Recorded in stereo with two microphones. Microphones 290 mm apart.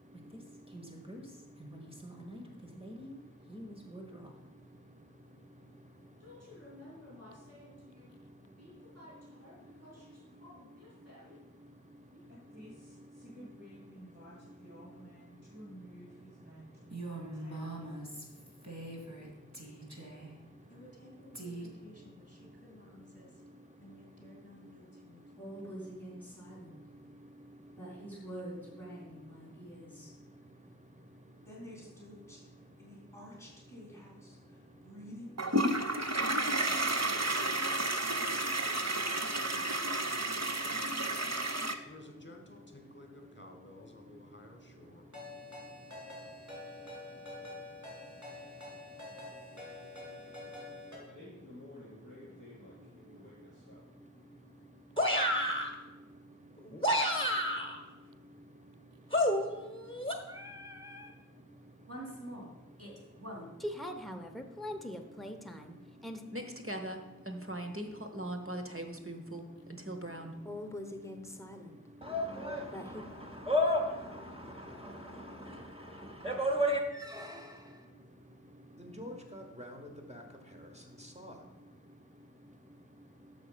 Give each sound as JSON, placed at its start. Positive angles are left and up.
{"t": 0.1, "sound": "a woman speaking", "side_deg": -20, "distance_m": 1.4}
{"t": 6.2, "sound": "a woman speaking", "side_deg": -55, "distance_m": 5.0}
{"t": 12.3, "sound": "a woman speaking", "side_deg": -35, "distance_m": 2.5}
{"t": 16.9, "sound": "a woman speaking", "side_deg": -65, "distance_m": 2.5}
{"t": 20.7, "sound": "a woman speaking", "side_deg": 35, "distance_m": 3.0}
{"t": 25.4, "sound": "a woman speaking", "side_deg": 5, "distance_m": 5.0}
{"t": 31.4, "sound": "a woman speaking", "side_deg": 10, "distance_m": 4.0}
{"t": 35.4, "sound": "a toilet flushing", "side_deg": -60, "distance_m": 0.6}
{"t": 41.9, "sound": "a man speaking", "side_deg": 35, "distance_m": 1.4}
{"t": 45.1, "sound": "a ringtone", "side_deg": -65, "distance_m": 3.0}
{"t": 51.1, "sound": "a man speaking", "side_deg": -80, "distance_m": 5.0}
{"t": 55.0, "sound": "a shout", "side_deg": 20, "distance_m": 1.0}
{"t": 60.2, "sound": "singing", "side_deg": -10, "distance_m": 0.9}
{"t": 61.9, "sound": "a woman speaking", "side_deg": -50, "distance_m": 3.0}
{"t": 63.6, "sound": "a woman speaking", "side_deg": 0, "distance_m": 0.8}
{"t": 66.3, "sound": "a woman speaking", "side_deg": -45, "distance_m": 1.1}
{"t": 70.5, "sound": "a woman speaking", "side_deg": 10, "distance_m": 0.9}
{"t": 72.0, "sound": "a shout", "side_deg": -20, "distance_m": 1.0}
{"t": 76.9, "sound": "a squeak", "side_deg": -10, "distance_m": 1.0}
{"t": 78.8, "sound": "a man speaking", "side_deg": -20, "distance_m": 1.4}